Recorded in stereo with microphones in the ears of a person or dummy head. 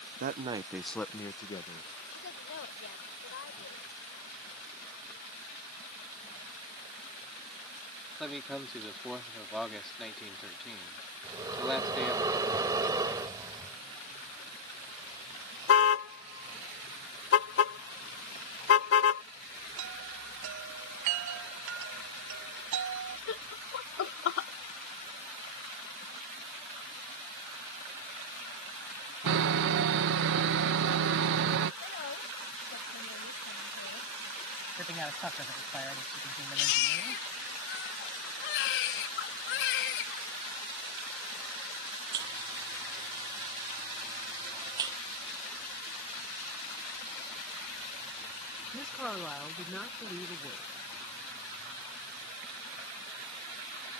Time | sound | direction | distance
0.2 | a man speaking | 45° right (ahead or behind) | ?
2.1 | a woman speaking | 75° left (ahead or behind) | ?
8.2 | a man speaking | 5° left (ahead or behind) | ?
11.2 | breathing | 20° right (ahead or behind) | ?
15.7 | a car horn | 70° left (ahead or behind) | ?
19.8 | a chime | 70° right (ahead or behind) | ?
23.3 | laughter | 65° left (ahead or behind) | ?
29.3 | sawing | 60° right (ahead or behind) | ?
31.8 | a woman speaking | 55° left (ahead or behind) | ?
34.8 | a man speaking | 5° left (ahead or behind) | ?
36.6 | a baby crying | 45° left (ahead or behind) | ?
42.1 | a buzzer | 20° right (ahead or behind) | ?
48.7 | a woman speaking | centre (ahead or behind) | ?